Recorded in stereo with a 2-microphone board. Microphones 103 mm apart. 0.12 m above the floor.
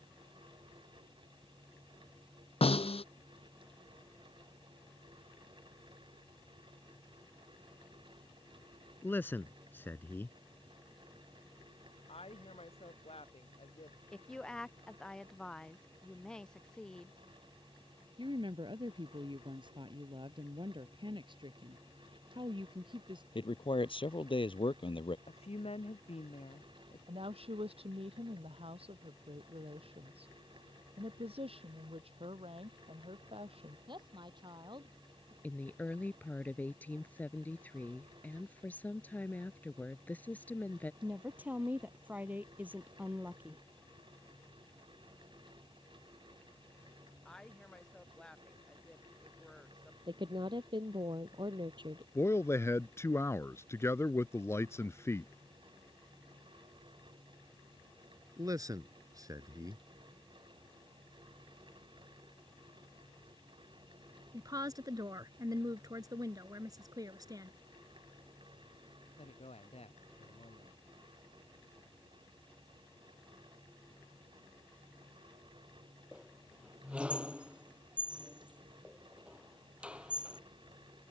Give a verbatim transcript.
Listen, said he. I hear myself laughing as if If you act as I advise, you may succeed. You remember other people you once thought you loved and wonder, panic-stricken, how you can keep this. It required several days' work on the road. A few men had been there, and now she was to meet him in the house of her great relations, in a position in which her rank and her fashion. Yes, my child. In the early part of eighteen seventy-three, and for some time afterward, the system invented. Never tell me that Friday isn't unlucky. I hear myself laughing as if it were some. They could not have been born or nurtured. Boil the head two hours, together with the lights and feet. Listen, said he. He paused at the door and then moved towards the window where Missus Clear was standing. Let it go at that for the moment.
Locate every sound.
2.6 s a snare drum: 75° left (ahead or behind)
9.0 s a man speaking: 20° left (ahead or behind)
12.1 s a woman speaking: 80° left
14.1 s a woman speaking: 5° left (ahead or behind)
18.2 s a woman speaking: 55° right (ahead or behind)
23.4 s a man speaking: 55° left (ahead or behind)
25.3 s a woman speaking: 80° left
27.1 s a woman speaking: 70° right (ahead or behind)
33.9 s a woman speaking: 50° right (ahead or behind)
35.4 s a woman speaking: 15° left (ahead or behind)
41.0 s a woman speaking: 20° right (ahead or behind)
47.2 s a woman speaking: 5° left (ahead or behind)
50.1 s a woman speaking: 50° right (ahead or behind)
52.1 s a man speaking: 25° left (ahead or behind)
58.4 s a man speaking: 35° right (ahead or behind)
64.3 s a woman speaking: 40° right (ahead or behind)
69.2 s a man speaking: 85° left
76.1 s a squeak: 10° right (ahead or behind)